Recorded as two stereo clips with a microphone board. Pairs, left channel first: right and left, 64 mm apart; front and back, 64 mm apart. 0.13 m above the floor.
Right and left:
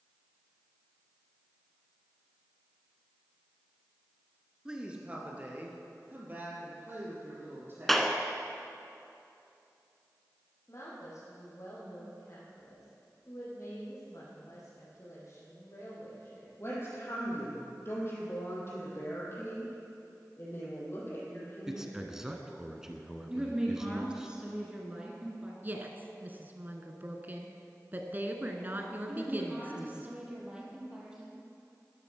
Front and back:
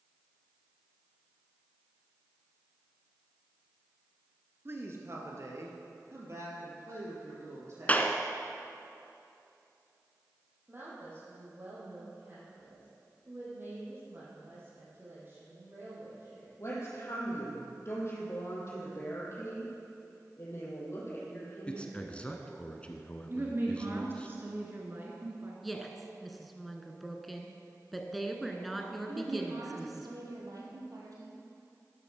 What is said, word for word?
Please, Papa Dave, come back and play with your little Ted. Malthus was a well-known capitalist who had made his money by speculation in railway shares. What's coming? Don't you belong to the barricade? And they will look at your Its hand. exact origin, You have however, made is arms to lost. save your life? inquired Malthus. Yes, Missus Munger broke in, but they were not your You have made beginnings, arms to Missus save your life? inquired he.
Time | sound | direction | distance
4.7 | a man speaking | 160° left | 1.6 m
7.9 | a clap | 10° right | 0.9 m
10.7 | a woman speaking | 125° right | 5 m
16.6 | a woman speaking | 45° right | 3.5 m
21.7 | a man speaking | 25° left | 1.0 m
23.3 | a woman speaking | 155° left | 1.5 m
25.6 | a woman speaking | 90° left | 1.2 m
29.1 | a woman speaking | 165° left | 3 m